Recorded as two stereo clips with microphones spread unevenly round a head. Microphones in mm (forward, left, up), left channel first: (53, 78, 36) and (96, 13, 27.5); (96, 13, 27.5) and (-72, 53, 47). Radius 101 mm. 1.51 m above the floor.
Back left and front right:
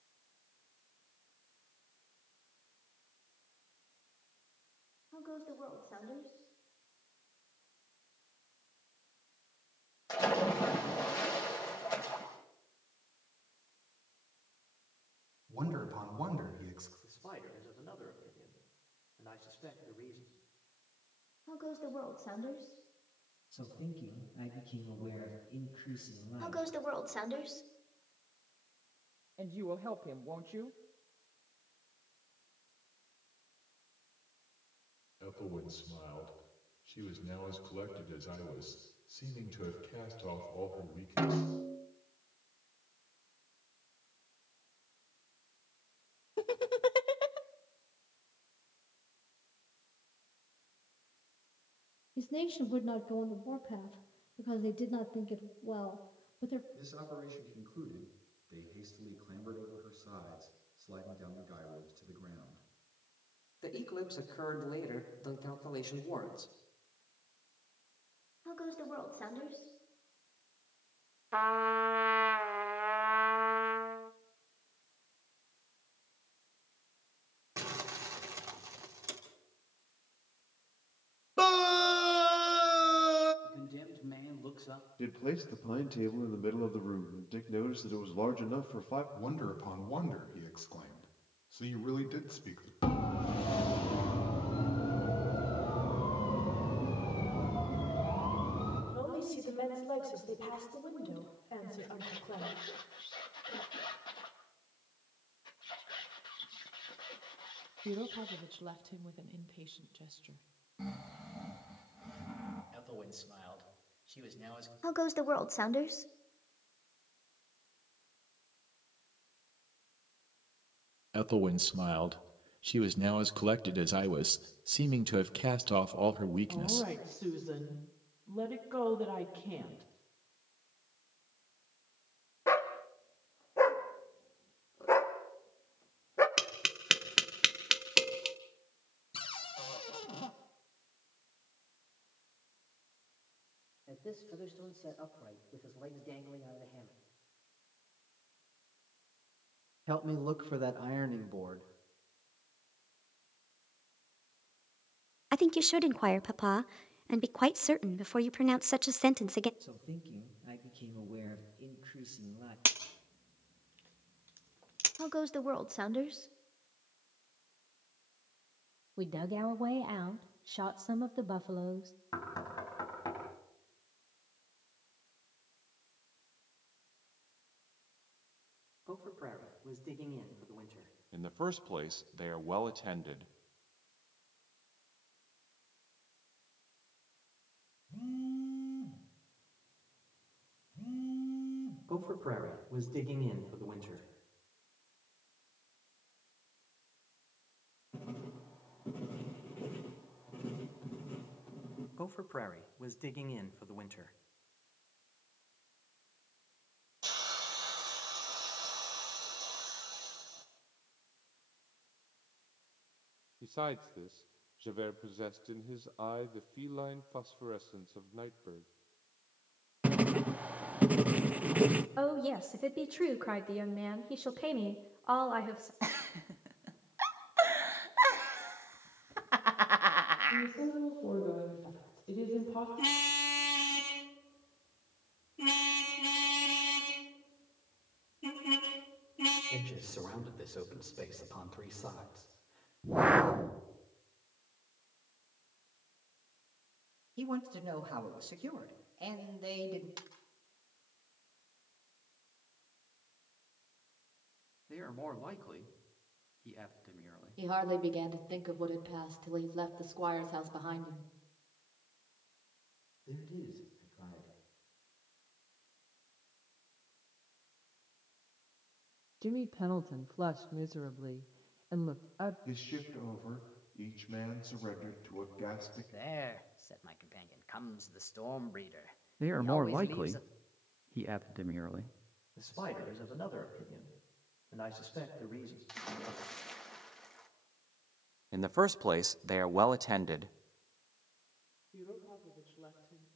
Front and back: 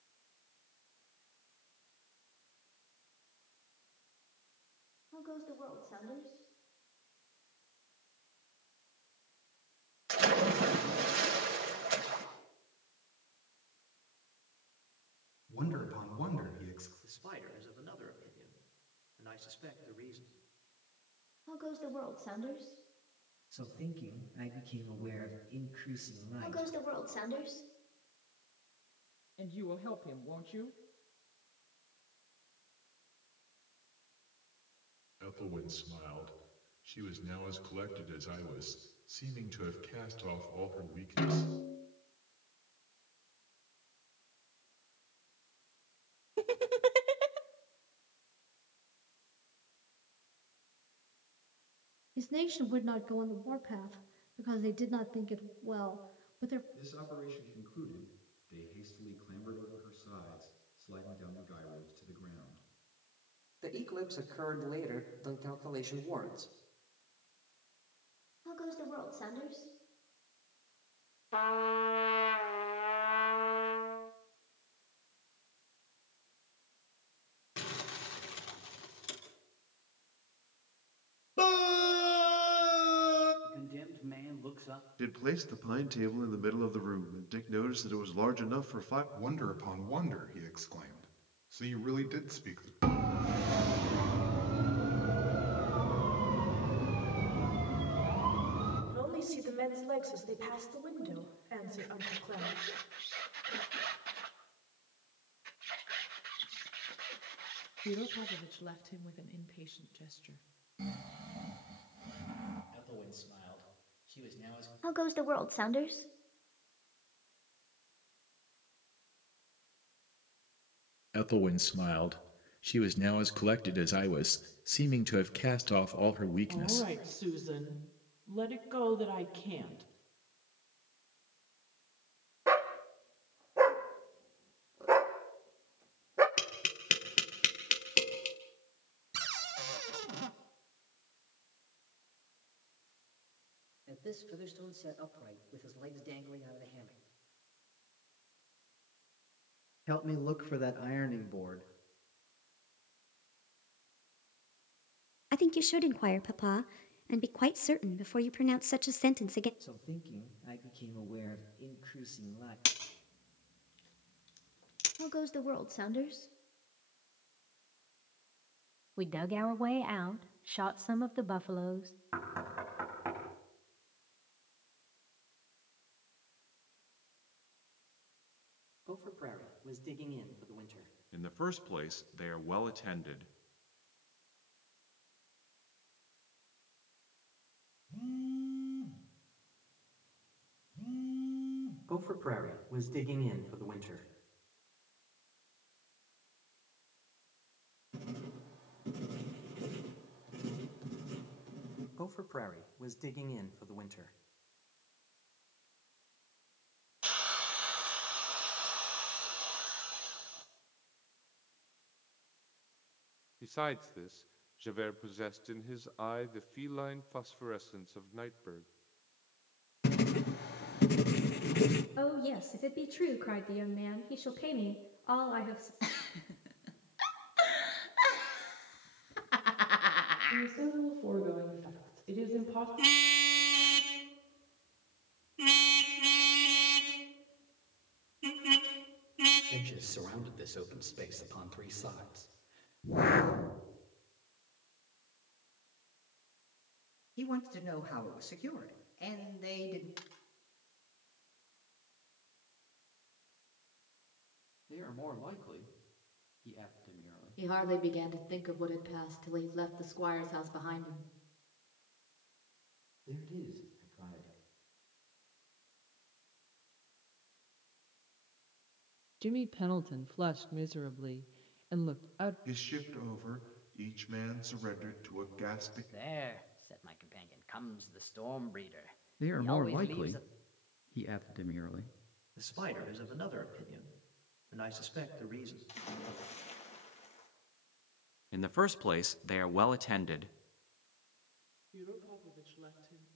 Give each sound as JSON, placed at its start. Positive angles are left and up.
{"t": 5.1, "sound": "a woman speaking", "azimuth_deg": 60, "distance_m": 5.5}
{"t": 10.1, "sound": "a splash", "azimuth_deg": -170, "distance_m": 7.0}
{"t": 15.5, "sound": "a man speaking", "azimuth_deg": -30, "distance_m": 5.5}
{"t": 17.0, "sound": "a man speaking", "azimuth_deg": -165, "distance_m": 5.5}
{"t": 21.5, "sound": "a woman speaking", "azimuth_deg": 75, "distance_m": 3.5}
{"t": 23.5, "sound": "a man speaking", "azimuth_deg": 140, "distance_m": 9.0}
{"t": 26.4, "sound": "a woman speaking", "azimuth_deg": 30, "distance_m": 5.0}
{"t": 29.4, "sound": "a woman speaking", "azimuth_deg": 0, "distance_m": 1.3}
{"t": 35.2, "sound": "a man speaking", "azimuth_deg": 165, "distance_m": 5.5}
{"t": 41.2, "sound": "a snare drum", "azimuth_deg": 0, "distance_m": 9.5}
{"t": 46.4, "sound": "laughter", "azimuth_deg": 105, "distance_m": 0.6}
{"t": 52.2, "sound": "a woman speaking", "azimuth_deg": 150, "distance_m": 1.8}
{"t": 56.8, "sound": "a man speaking", "azimuth_deg": -25, "distance_m": 7.5}
{"t": 63.6, "sound": "a man speaking", "azimuth_deg": 100, "distance_m": 4.5}
{"t": 68.5, "sound": "a woman speaking", "azimuth_deg": 55, "distance_m": 4.5}
{"t": 71.3, "sound": "a trumpet", "azimuth_deg": -5, "distance_m": 1.2}
{"t": 77.6, "sound": "crumpling", "azimuth_deg": -5, "distance_m": 4.5}
{"t": 81.4, "sound": "a scream", "azimuth_deg": 30, "distance_m": 2.5}
{"t": 83.4, "sound": "a man speaking", "azimuth_deg": 90, "distance_m": 4.5}
{"t": 85.0, "sound": "a man speaking", "azimuth_deg": 175, "distance_m": 1.8}
{"t": 89.1, "sound": "a man speaking", "azimuth_deg": 135, "distance_m": 2.5}
{"t": 92.8, "sound": "a siren", "azimuth_deg": 135, "distance_m": 2.0}
{"t": 98.9, "sound": "a woman speaking", "azimuth_deg": 145, "distance_m": 9.5}
{"t": 101.8, "sound": "a squeak", "azimuth_deg": 155, "distance_m": 1.2}
{"t": 107.8, "sound": "a woman speaking", "azimuth_deg": -60, "distance_m": 1.4}
{"t": 110.8, "sound": "snoring", "azimuth_deg": -145, "distance_m": 4.5}
{"t": 112.7, "sound": "a man speaking", "azimuth_deg": 30, "distance_m": 6.5}
{"t": 114.8, "sound": "a woman speaking", "azimuth_deg": 65, "distance_m": 1.3}
{"t": 121.1, "sound": "a man speaking", "azimuth_deg": -60, "distance_m": 0.8}
{"t": 126.5, "sound": "a woman speaking", "azimuth_deg": -130, "distance_m": 3.0}
{"t": 132.5, "sound": "a dog barking", "azimuth_deg": 110, "distance_m": 1.1}
{"t": 136.4, "sound": "tapping", "azimuth_deg": 30, "distance_m": 2.0}
{"t": 139.1, "sound": "a cupboard door", "azimuth_deg": 140, "distance_m": 1.0}
{"t": 143.9, "sound": "a man speaking", "azimuth_deg": -155, "distance_m": 3.0}
{"t": 149.9, "sound": "a man speaking", "azimuth_deg": -60, "distance_m": 1.4}
{"t": 155.3, "sound": "a woman speaking", "azimuth_deg": 30, "distance_m": 0.6}
{"t": 159.6, "sound": "a man speaking", "azimuth_deg": -80, "distance_m": 1.8}
{"t": 162.7, "sound": "a crack", "azimuth_deg": 5, "distance_m": 2.0}
{"t": 165.0, "sound": "a woman speaking", "azimuth_deg": 20, "distance_m": 0.9}
{"t": 169.0, "sound": "a woman speaking", "azimuth_deg": -110, "distance_m": 0.7}
{"t": 172.1, "sound": "knocking", "azimuth_deg": 90, "distance_m": 8.0}
{"t": 178.9, "sound": "a man speaking", "azimuth_deg": -135, "distance_m": 4.0}
{"t": 181.1, "sound": "a man speaking", "azimuth_deg": -35, "distance_m": 1.0}
{"t": 187.9, "sound": "a phone buzzing", "azimuth_deg": 65, "distance_m": 7.5}
{"t": 191.9, "sound": "a man speaking", "azimuth_deg": -115, "distance_m": 3.5}
{"t": 197.9, "sound": "writing", "azimuth_deg": -160, "distance_m": 4.0}
{"t": 202.0, "sound": "a man speaking", "azimuth_deg": 60, "distance_m": 1.4}
{"t": 207.0, "sound": "a hiss", "azimuth_deg": -110, "distance_m": 1.5}
{"t": 213.4, "sound": "a man speaking", "azimuth_deg": -110, "distance_m": 0.6}
{"t": 219.8, "sound": "writing", "azimuth_deg": 15, "distance_m": 0.8}
{"t": 222.0, "sound": "a woman speaking", "azimuth_deg": 20, "distance_m": 1.9}
{"t": 225.8, "sound": "a giggle", "azimuth_deg": -5, "distance_m": 1.2}
{"t": 230.3, "sound": "a woman speaking", "azimuth_deg": 125, "distance_m": 8.5}
{"t": 232.8, "sound": "a car horn", "azimuth_deg": 175, "distance_m": 7.5}
{"t": 239.5, "sound": "a man speaking", "azimuth_deg": -150, "distance_m": 4.5}
{"t": 242.8, "sound": "a whoosh", "azimuth_deg": 20, "distance_m": 1.3}
{"t": 247.2, "sound": "a man speaking", "azimuth_deg": -50, "distance_m": 3.5}
{"t": 250.0, "sound": "a ringtone", "azimuth_deg": -35, "distance_m": 4.0}
{"t": 254.7, "sound": "a man speaking", "azimuth_deg": 45, "distance_m": 3.5}
{"t": 257.4, "sound": "a woman speaking", "azimuth_deg": -45, "distance_m": 3.5}
{"t": 263.1, "sound": "a man speaking", "azimuth_deg": 105, "distance_m": 6.5}
{"t": 269.2, "sound": "a woman speaking", "azimuth_deg": -130, "distance_m": 0.7}
{"t": 272.4, "sound": "a man speaking", "azimuth_deg": 175, "distance_m": 3.5}
{"t": 275.9, "sound": "a man speaking", "azimuth_deg": 70, "distance_m": 1.4}
{"t": 279.2, "sound": "a man speaking", "azimuth_deg": 10, "distance_m": 0.7}
{"t": 282.4, "sound": "a man speaking", "azimuth_deg": -170, "distance_m": 6.0}
{"t": 285.7, "sound": "a splash", "azimuth_deg": 40, "distance_m": 3.0}
{"t": 288.3, "sound": "a man speaking", "azimuth_deg": -10, "distance_m": 0.6}
{"t": 291.7, "sound": "a woman speaking", "azimuth_deg": -165, "distance_m": 7.0}